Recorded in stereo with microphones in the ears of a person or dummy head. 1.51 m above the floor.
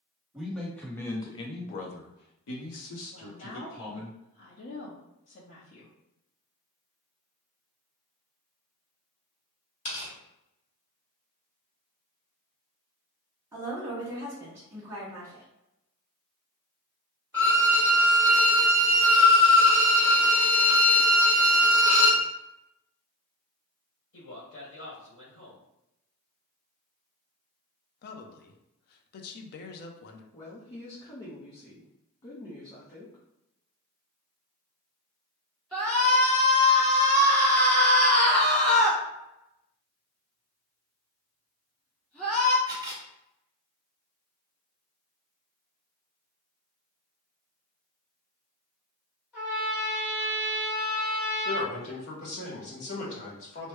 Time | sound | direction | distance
0.3 | a man speaking | centre (ahead or behind) | 1.0 m
3.1 | a woman speaking | 55° left (ahead or behind) | 1.0 m
9.8 | tearing paper | 45° left (ahead or behind) | 1.7 m
13.5 | a woman speaking | 10° right (ahead or behind) | 0.8 m
17.3 | a violin | 15° left (ahead or behind) | 1.4 m
24.1 | a man speaking | 65° left (ahead or behind) | 1.6 m
28.0 | a man speaking | 55° left (ahead or behind) | 0.6 m
30.3 | a woman speaking | 25° left (ahead or behind) | 0.7 m
35.7 | a shout | 5° left (ahead or behind) | 1.3 m
42.7 | a camera shutter | 20° right (ahead or behind) | 0.7 m
49.3 | a trumpet | 15° left (ahead or behind) | 1.8 m
51.5 | a man speaking | 45° left (ahead or behind) | 1.4 m